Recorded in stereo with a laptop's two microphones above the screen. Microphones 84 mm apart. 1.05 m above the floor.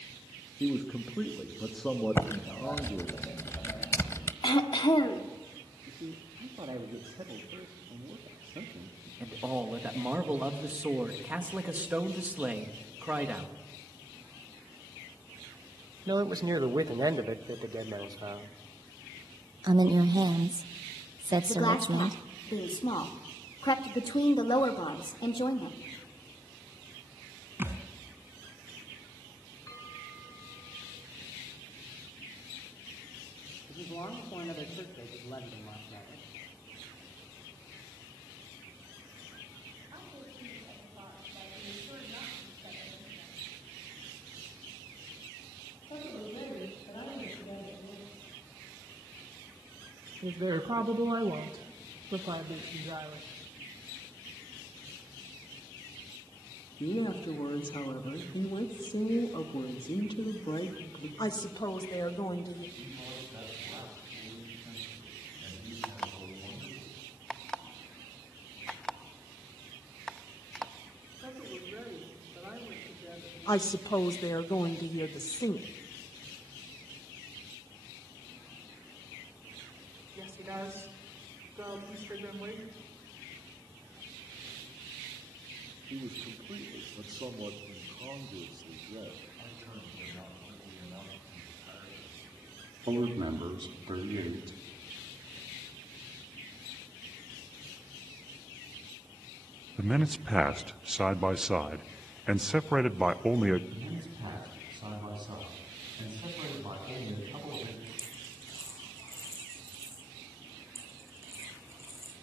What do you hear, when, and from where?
0.6 s a man speaking: 5° left (ahead or behind), 1.1 m
2.1 s typing on a keyboard: 30° left (ahead or behind), 1.0 m
4.4 s throat clearing: 70° left (ahead or behind), 1.5 m
5.9 s a man speaking: 70° right (ahead or behind), 1.9 m
9.2 s a man speaking: 20° right (ahead or behind), 1.6 m
16.1 s a man speaking: 50° right (ahead or behind), 1.3 m
19.6 s a woman speaking: 55° right (ahead or behind), 0.8 m
21.5 s a woman speaking: 70° left (ahead or behind), 1.6 m
27.6 s a thud: 25° right (ahead or behind), 2.5 m
29.7 s a bell: 40° left (ahead or behind), 9.5 m
33.7 s a man speaking: 45° left (ahead or behind), 2.5 m
39.9 s a woman speaking: 55° right (ahead or behind), 8.5 m
45.8 s a woman speaking: 85° left, 6 m
50.2 s a woman speaking: 55° right (ahead or behind), 1.2 m
56.8 s a woman speaking: 70° left (ahead or behind), 2 m
61.2 s a woman speaking: 55° left (ahead or behind), 1.6 m
62.8 s a man speaking: 45° right (ahead or behind), 8 m
65.8 s an alarm clock: 5° left (ahead or behind), 0.5 m
71.2 s a woman speaking: 20° right (ahead or behind), 3.5 m
73.5 s a woman speaking: 50° left (ahead or behind), 1.2 m
80.1 s a woman speaking: 30° right (ahead or behind), 3 m
85.9 s a man speaking: 60° right (ahead or behind), 1.7 m
89.4 s a man speaking: 30° right (ahead or behind), 8 m
92.9 s a man speaking: 80° right, 2.5 m
99.8 s a man speaking: 5° right (ahead or behind), 0.6 m
103.7 s a man speaking: 65° right (ahead or behind), 8.5 m
107.9 s a dropped coin: 40° left (ahead or behind), 9.5 m
110.8 s a dropped coin: 30° right (ahead or behind), 8 m